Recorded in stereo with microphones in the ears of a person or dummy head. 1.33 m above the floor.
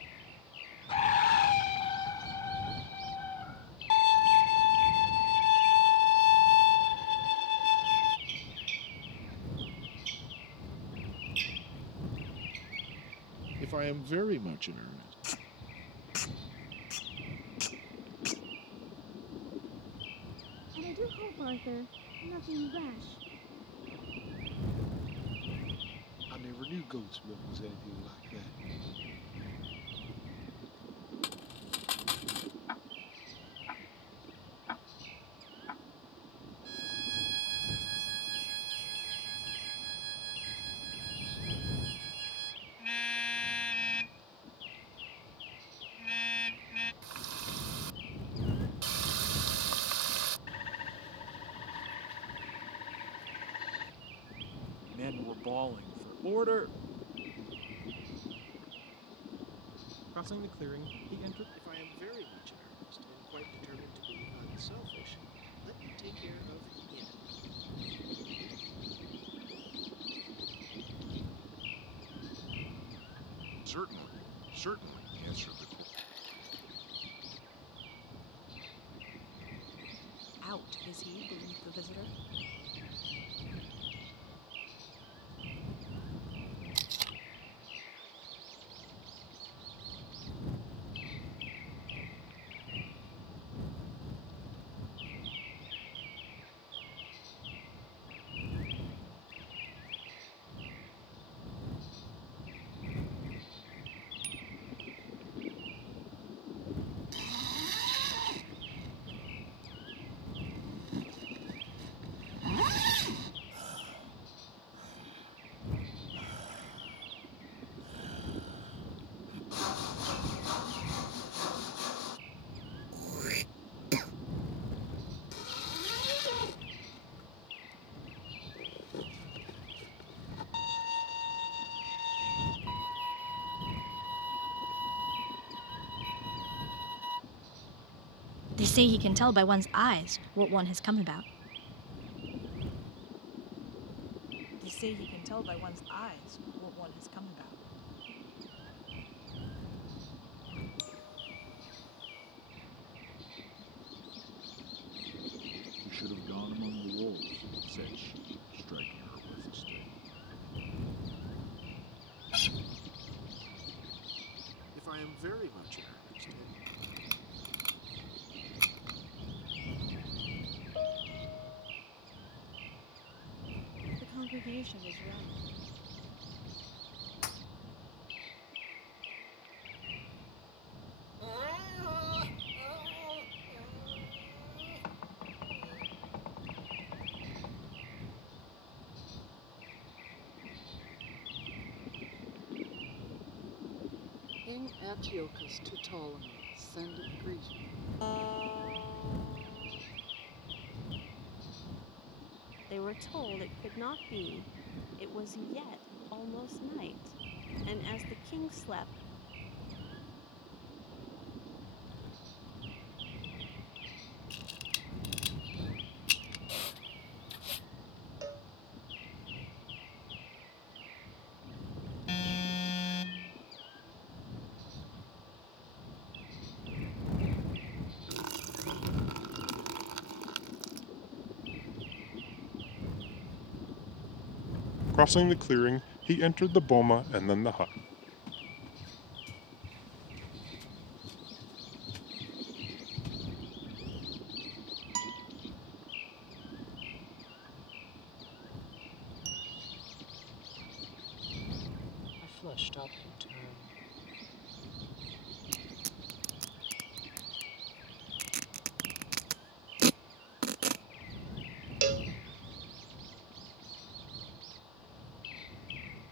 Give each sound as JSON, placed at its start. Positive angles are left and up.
{"t": 0.9, "sound": "a scream", "side_deg": 25}
{"t": 3.9, "sound": "a violin", "side_deg": 55}
{"t": 8.3, "sound": "a squeak", "side_deg": -40}
{"t": 13.6, "sound": "a man speaking", "side_deg": -35}
{"t": 15.2, "sound": "tape being pulled", "side_deg": 80}
{"t": 20.8, "sound": "a woman speaking", "side_deg": -45}
{"t": 26.3, "sound": "a man speaking", "side_deg": 5}
{"t": 31.2, "sound": "a dropped coin", "side_deg": 40}
{"t": 32.7, "sound": "ticking", "side_deg": 15}
{"t": 36.6, "sound": "a violin", "side_deg": -65}
{"t": 42.8, "sound": "a car horn", "side_deg": 5}
{"t": 47.0, "sound": "a running tap", "side_deg": -80}
{"t": 50.5, "sound": "a bird", "side_deg": 30}
{"t": 54.9, "sound": "a man speaking", "side_deg": -40}
{"t": 60.1, "sound": "a man speaking", "side_deg": -70}
{"t": 61.5, "sound": "a man speaking", "side_deg": -55}
{"t": 73.7, "sound": "a man speaking", "side_deg": -80}
{"t": 75.9, "sound": "crumpling", "side_deg": 10}
{"t": 80.4, "sound": "a woman speaking", "side_deg": 85}
{"t": 86.8, "sound": "tape being pulled", "side_deg": -40}
{"t": 104.2, "sound": "a bicycle bell", "side_deg": -50}
{"t": 107.1, "sound": "a zipper", "side_deg": -50}
{"t": 113.5, "sound": "a gasp", "side_deg": -30}
{"t": 119.5, "sound": "sawing", "side_deg": 80}
{"t": 122.9, "sound": "throat clearing", "side_deg": -55}
{"t": 125.3, "sound": "a zipper", "side_deg": 55}
{"t": 130.5, "sound": "a violin", "side_deg": 65}
{"t": 132.7, "sound": "a violin", "side_deg": -10}
{"t": 138.6, "sound": "a woman speaking", "side_deg": -70}
{"t": 144.6, "sound": "a woman speaking", "side_deg": 70}
{"t": 150.8, "sound": "a bell", "side_deg": 75}
{"t": 155.8, "sound": "a man speaking", "side_deg": -80}
{"t": 162.3, "sound": "a guitar", "side_deg": 80}
{"t": 164.8, "sound": "a man speaking", "side_deg": -70}
{"t": 166.7, "sound": "a camera shutter", "side_deg": -15}
{"t": 170.8, "sound": "a piano", "side_deg": 30}
{"t": 174.0, "sound": "a woman speaking", "side_deg": -35}
{"t": 177.2, "sound": "a pop", "side_deg": 55}
{"t": 181.2, "sound": "crying", "side_deg": -30}
{"t": 184.8, "sound": "knocking", "side_deg": 45}
{"t": 194.5, "sound": "a woman speaking", "side_deg": -20}
{"t": 198.0, "sound": "a guitar", "side_deg": 40}
{"t": 202.7, "sound": "a woman speaking", "side_deg": 35}
{"t": 214.3, "sound": "a camera shutter", "side_deg": 85}
{"t": 216.5, "sound": "a squeak", "side_deg": 30}
{"t": 218.2, "sound": "a cowbell", "side_deg": -15}
{"t": 222.1, "sound": "an alarm", "side_deg": 35}
{"t": 228.1, "sound": "a splash", "side_deg": -85}
{"t": 234.9, "sound": "a man speaking", "side_deg": 40}
{"t": 237.8, "sound": "a cupboard door", "side_deg": 40}
{"t": 244.9, "sound": "a guitar", "side_deg": -85}
{"t": 249.2, "sound": "a clink", "side_deg": -80}
{"t": 252.2, "sound": "a woman speaking", "side_deg": 35}
{"t": 255.5, "sound": "tearing paper", "side_deg": -45}
{"t": 261.8, "sound": "a cowbell", "side_deg": -40}